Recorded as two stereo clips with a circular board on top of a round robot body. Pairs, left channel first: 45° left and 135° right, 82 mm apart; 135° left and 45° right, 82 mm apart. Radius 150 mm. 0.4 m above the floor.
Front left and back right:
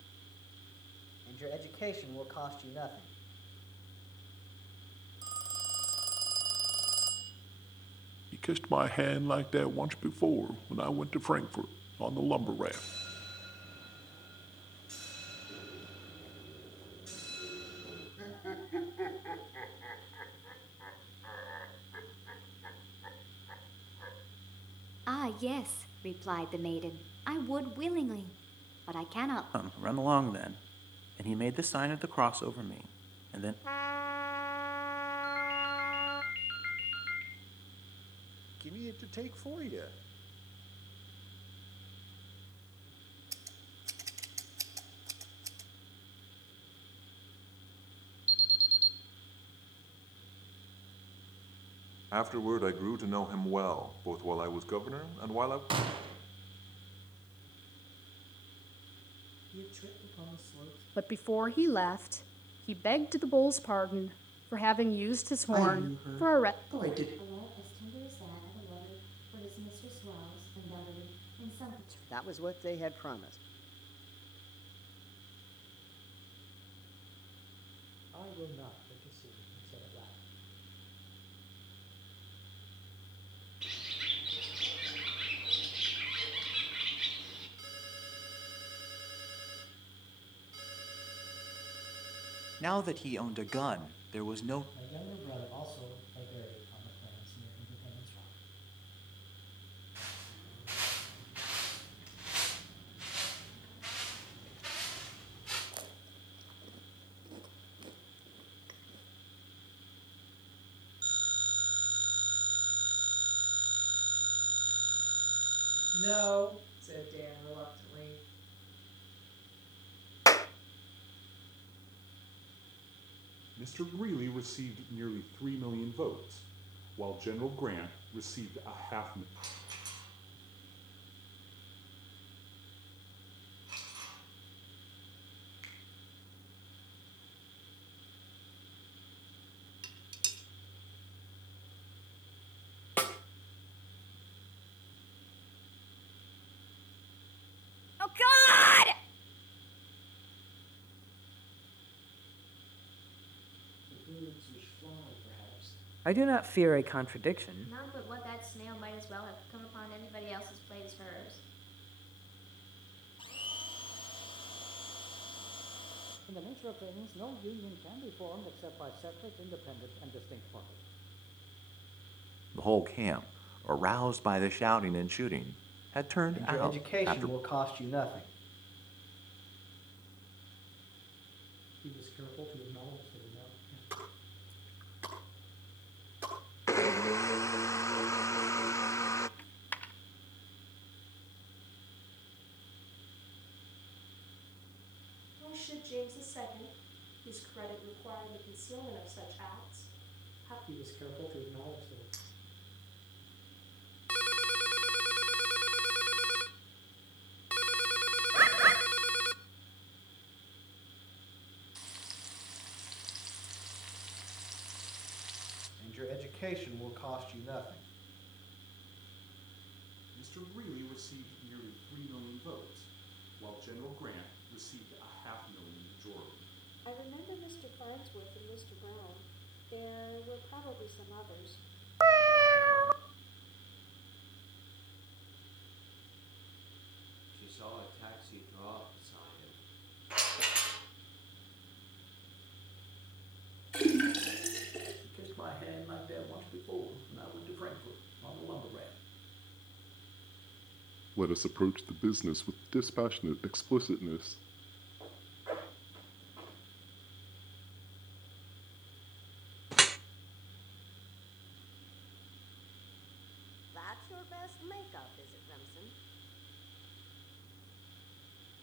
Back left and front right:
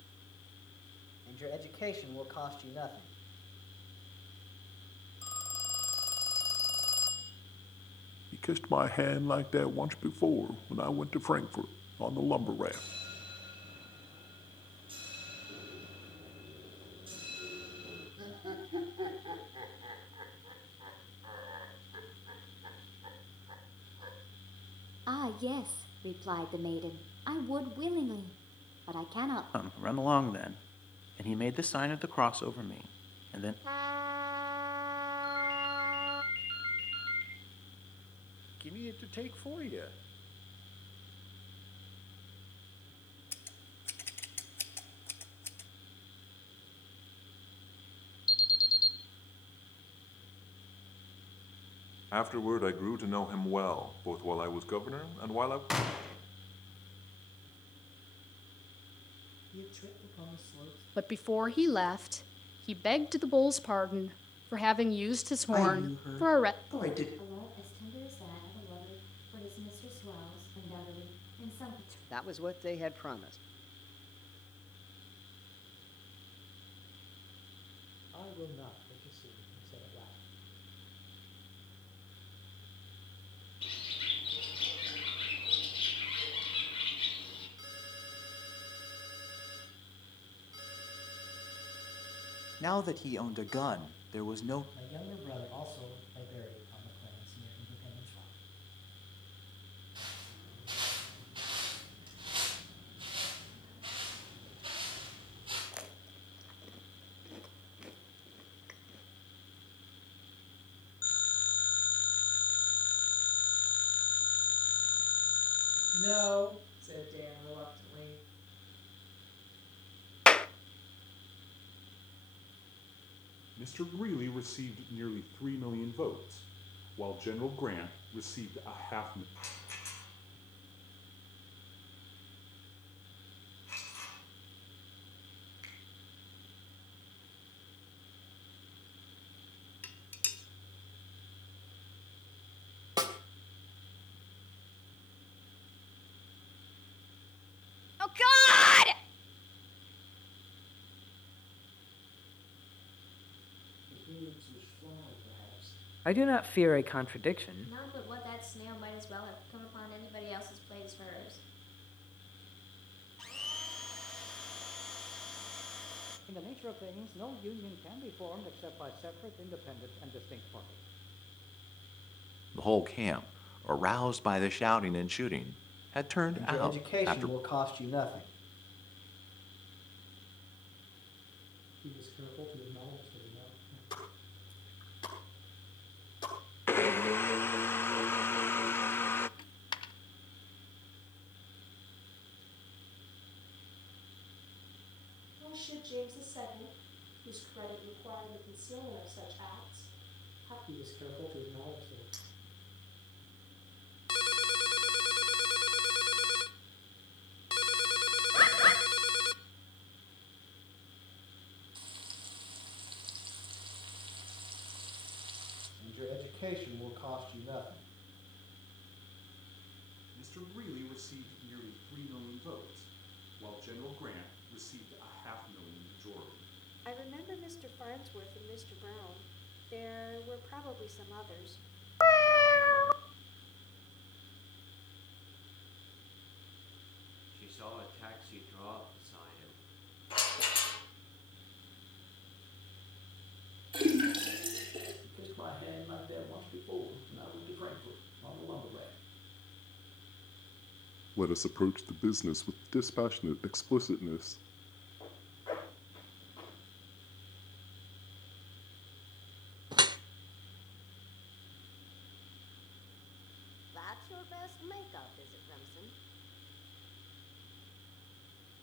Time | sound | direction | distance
1.3 | a man speaking | 95° left | 3 m
5.2 | a phone ringing | 170° right | 1.2 m
8.3 | a man speaking | 130° left | 0.9 m
12.7 | a bell | 40° right | 8 m
18.2 | laughter | 25° right | 4 m
25.1 | a woman speaking | 45° right | 1.5 m
29.5 | a man speaking | 170° right | 1.0 m
33.6 | a trumpet | 10° right | 0.6 m
35.2 | a ringtone | 65° right | 6.5 m
38.6 | a man speaking | 165° right | 1.2 m
43.3 | scissors | 170° right | 1.1 m
48.3 | an alarm | 160° left | 2 m
52.1 | a man speaking | 170° right | 1.6 m
55.7 | a gunshot | 130° right | 2.5 m
59.5 | a man speaking | 170° left | 8.5 m
61.0 | a woman speaking | 40° left | 0.8 m
65.5 | a woman speaking | 175° right | 6 m
67.2 | a woman speaking | 170° right | 5.5 m
72.1 | a man speaking | 60° left | 0.8 m
78.1 | a man speaking | 175° left | 2 m
83.6 | a bird | 140° left | 3.5 m
87.6 | a ringtone | 90° right | 8.5 m
92.6 | a man speaking | 125° left | 1.1 m
94.7 | a man speaking | 80° left | 3.5 m
100.0 | footsteps | 70° right | 5.5 m
105.7 | chewing | 125° right | 1.9 m
111.0 | a phone ringing | 160° right | 4.5 m
115.9 | a woman speaking | 85° right | 9 m
120.3 | a clap | 60° left | 0.8 m
123.6 | a man speaking | 175° right | 2 m
129.3 | a rattle | 170° right | 6 m
135.6 | a finger snap | 85° right | 8 m
139.8 | dishes clattering | 155° right | 1.7 m
143.0 | a snare drum | 20° right | 2.5 m
148.0 | a shout | 70° left | 0.8 m
153.9 | a man speaking | 55° right | 10 m
156.1 | a man speaking | 170° right | 0.9 m
157.7 | a woman speaking | 120° left | 5.5 m
163.2 | a blender | 55° left | 2 m
166.3 | a man speaking | 120° right | 1.8 m
172.5 | a man speaking | 135° right | 1.0 m
176.3 | a man speaking | 120° left | 4 m
181.8 | a man speaking | 60° right | 6.5 m
183.9 | a pop | 160° left | 8.5 m
186.7 | a blender | 80° left | 0.7 m
189.4 | a dropped coin | 115° left | 0.7 m
195.4 | a woman speaking | 75° right | 9.5 m
200.7 | a man speaking | 85° right | 9.5 m
202.1 | a clink | 80° right | 4.5 m
204.1 | a ringtone | 115° left | 0.6 m
208.3 | a bird | 170° left | 1.1 m
211.8 | frying | 50° right | 1.9 m
215.8 | a man speaking | 40° right | 4 m
220.1 | a man speaking | 95° right | 5.5 m
226.8 | a woman speaking | 50° left | 2.5 m
232.0 | a cat meowing | straight behind | 0.7 m
237.3 | a man speaking | 125° right | 6.5 m
240.1 | a rattle | 150° left | 6.5 m
243.7 | a splash | 35° right | 5 m
245.0 | a man speaking | 70° right | 6.5 m
251.2 | a man speaking | 160° left | 0.9 m
255.0 | a zipper | 165° left | 8.5 m
259.7 | dripping | 45° right | 0.6 m
263.7 | a woman speaking | 100° left | 2 m